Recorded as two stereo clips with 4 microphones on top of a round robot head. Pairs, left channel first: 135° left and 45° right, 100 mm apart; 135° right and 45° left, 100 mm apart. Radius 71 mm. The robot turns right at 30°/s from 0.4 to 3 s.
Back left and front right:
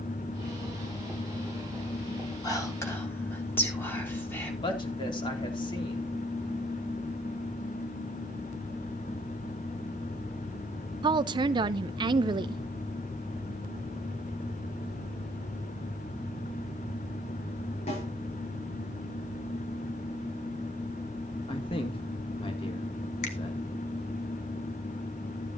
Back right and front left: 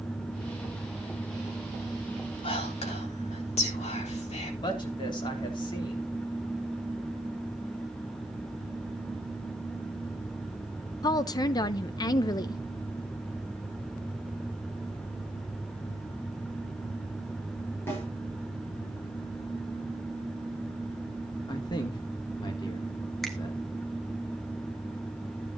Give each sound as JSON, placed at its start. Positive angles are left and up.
{"t": 2.4, "sound": "whispering", "azimuth_deg": -170, "distance_m": 3.5}
{"t": 4.6, "sound": "a woman speaking", "azimuth_deg": 180, "distance_m": 3.0}
{"t": 11.0, "sound": "a woman speaking", "azimuth_deg": -85, "distance_m": 0.5}
{"t": 17.9, "sound": "a snare drum", "azimuth_deg": 155, "distance_m": 8.5}
{"t": 21.5, "sound": "a man speaking", "azimuth_deg": 175, "distance_m": 1.8}
{"t": 23.2, "sound": "a finger snap", "azimuth_deg": 135, "distance_m": 1.5}